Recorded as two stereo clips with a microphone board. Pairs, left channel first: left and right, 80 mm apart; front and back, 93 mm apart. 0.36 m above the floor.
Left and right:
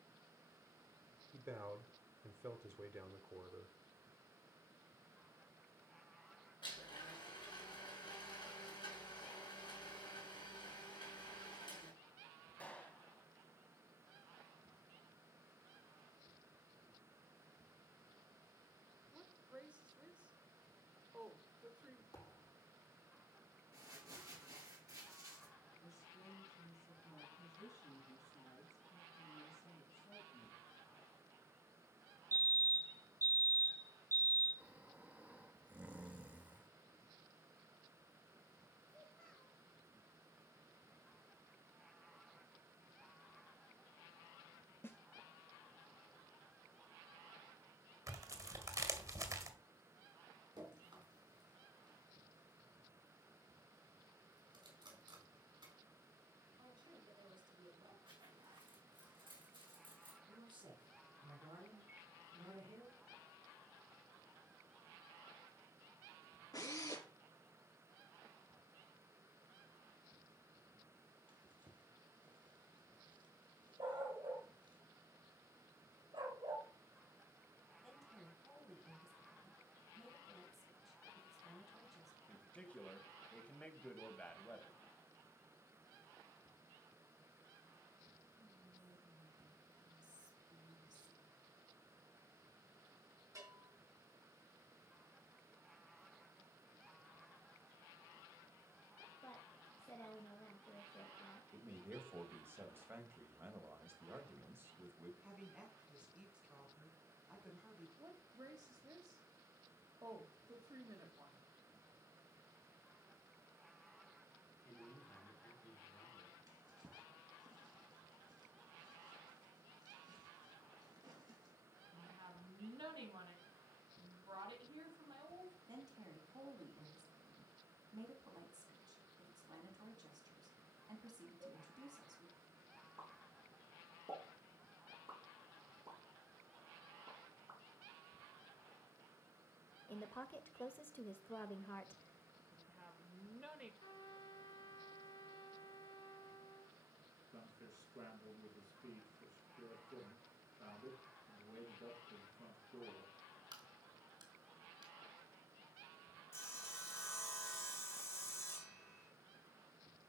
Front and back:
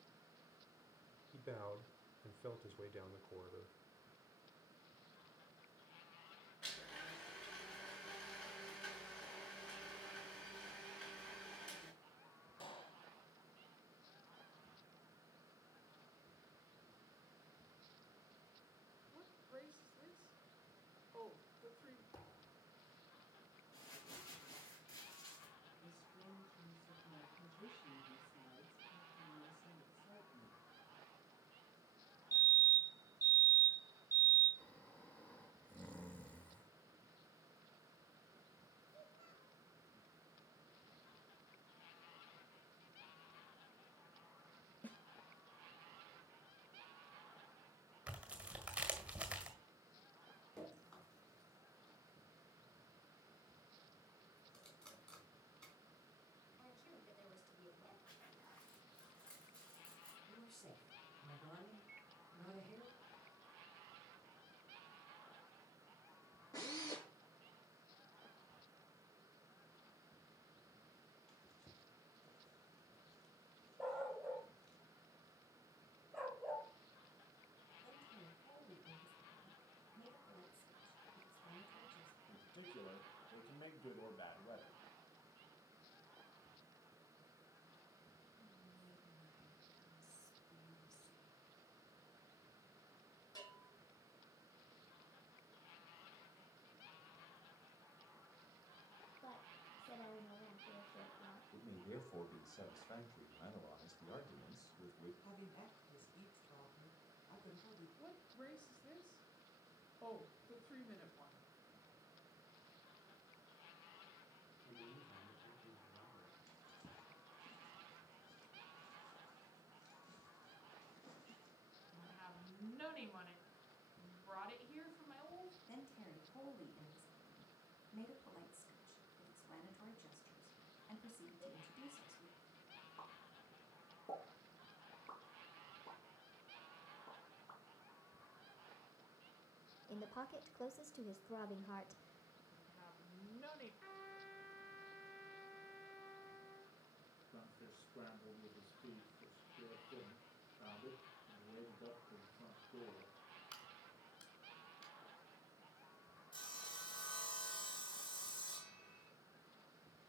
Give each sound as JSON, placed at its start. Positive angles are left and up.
{"t": 1.3, "sound": "a man speaking", "azimuth_deg": -125, "distance_m": 1.0}
{"t": 6.6, "sound": "a blender", "azimuth_deg": 80, "distance_m": 5.0}
{"t": 12.6, "sound": "a gunshot", "azimuth_deg": 15, "distance_m": 1.0}
{"t": 19.1, "sound": "a woman speaking", "azimuth_deg": -130, "distance_m": 1.2}
{"t": 22.1, "sound": "a thud", "azimuth_deg": 50, "distance_m": 6.0}
{"t": 23.7, "sound": "crumpling", "azimuth_deg": -50, "distance_m": 4.5}
{"t": 25.8, "sound": "a woman speaking", "azimuth_deg": 45, "distance_m": 6.5}
{"t": 32.3, "sound": "a fire alarm", "azimuth_deg": 45, "distance_m": 3.5}
{"t": 34.6, "sound": "snoring", "azimuth_deg": -50, "distance_m": 1.1}
{"t": 38.9, "sound": "a child speaking", "azimuth_deg": 10, "distance_m": 4.0}
{"t": 44.8, "sound": "a snare drum", "azimuth_deg": 60, "distance_m": 1.1}
{"t": 48.1, "sound": "tearing paper", "azimuth_deg": -110, "distance_m": 1.8}
{"t": 50.6, "sound": "dripping", "azimuth_deg": -80, "distance_m": 4.0}
{"t": 56.6, "sound": "a woman speaking", "azimuth_deg": -90, "distance_m": 3.5}
{"t": 58.1, "sound": "a zipper", "azimuth_deg": -80, "distance_m": 5.0}
{"t": 60.3, "sound": "a man speaking", "azimuth_deg": -85, "distance_m": 3.0}
{"t": 61.9, "sound": "a microwave", "azimuth_deg": -120, "distance_m": 0.7}
{"t": 66.5, "sound": "a drill", "azimuth_deg": 50, "distance_m": 6.0}
{"t": 71.3, "sound": "a drawer", "azimuth_deg": -85, "distance_m": 3.5}
{"t": 73.8, "sound": "a dog barking", "azimuth_deg": -95, "distance_m": 3.0}
{"t": 77.8, "sound": "a woman speaking", "azimuth_deg": 0, "distance_m": 3.5}
{"t": 82.3, "sound": "a man speaking", "azimuth_deg": 20, "distance_m": 2.0}
{"t": 88.4, "sound": "whispering", "azimuth_deg": -85, "distance_m": 2.5}
{"t": 93.3, "sound": "a bell", "azimuth_deg": -45, "distance_m": 4.5}
{"t": 99.2, "sound": "a woman speaking", "azimuth_deg": 40, "distance_m": 1.8}
{"t": 101.5, "sound": "a man speaking", "azimuth_deg": -40, "distance_m": 2.0}
{"t": 105.2, "sound": "a woman speaking", "azimuth_deg": -15, "distance_m": 3.5}
{"t": 108.0, "sound": "a woman speaking", "azimuth_deg": -75, "distance_m": 1.8}
{"t": 114.7, "sound": "a man speaking", "azimuth_deg": 25, "distance_m": 4.0}
{"t": 116.5, "sound": "a drawer", "azimuth_deg": -55, "distance_m": 3.0}
{"t": 121.9, "sound": "a woman speaking", "azimuth_deg": -95, "distance_m": 3.0}
{"t": 125.7, "sound": "a woman speaking", "azimuth_deg": -65, "distance_m": 3.5}
{"t": 131.4, "sound": "a cowbell", "azimuth_deg": -70, "distance_m": 4.5}
{"t": 133.0, "sound": "a pop", "azimuth_deg": -45, "distance_m": 3.0}
{"t": 139.9, "sound": "a woman speaking", "azimuth_deg": 40, "distance_m": 1.2}
{"t": 142.5, "sound": "a woman speaking", "azimuth_deg": -30, "distance_m": 1.2}
{"t": 143.8, "sound": "a trumpet", "azimuth_deg": 90, "distance_m": 1.7}
{"t": 147.3, "sound": "a man speaking", "azimuth_deg": -45, "distance_m": 4.5}
{"t": 153.5, "sound": "a crack", "azimuth_deg": -80, "distance_m": 2.5}
{"t": 156.3, "sound": "sawing", "azimuth_deg": 30, "distance_m": 2.5}